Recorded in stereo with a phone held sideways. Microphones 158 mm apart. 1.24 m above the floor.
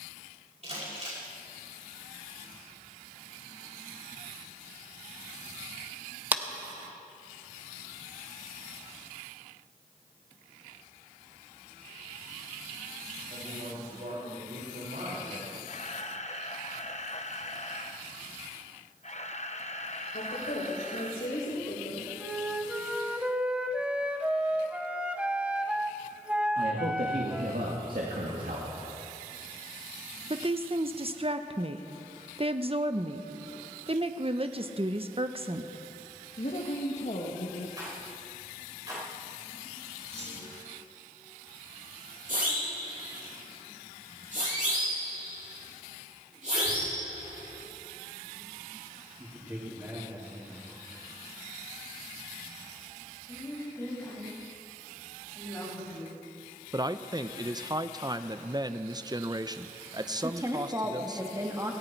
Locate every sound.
0.6 s crumpling: 45° right (ahead or behind), 5.5 m
6.3 s a clap: 10° right (ahead or behind), 1.0 m
13.3 s a man speaking: 75° right (ahead or behind), 6 m
15.7 s a camera shutter: 45° left (ahead or behind), 0.9 m
20.1 s a woman speaking: 75° left (ahead or behind), 5 m
22.2 s a flute: 5° right (ahead or behind), 1.1 m
26.6 s a man speaking: 65° right (ahead or behind), 1.9 m
30.3 s a woman speaking: 40° right (ahead or behind), 0.7 m
36.4 s a woman speaking: 50° left (ahead or behind), 1.5 m
37.8 s a rattle: 25° right (ahead or behind), 5 m
40.1 s a clunk: 45° right (ahead or behind), 6 m
42.3 s a siren: 60° right (ahead or behind), 7.5 m; by 47.0 s 50° right (ahead or behind), 11 m
49.2 s a man speaking: 25° right (ahead or behind), 3 m
53.3 s a woman speaking: 15° left (ahead or behind), 6.5 m
56.7 s a man speaking: 25° right (ahead or behind), 0.6 m
60.2 s a woman speaking: 20° right (ahead or behind), 2 m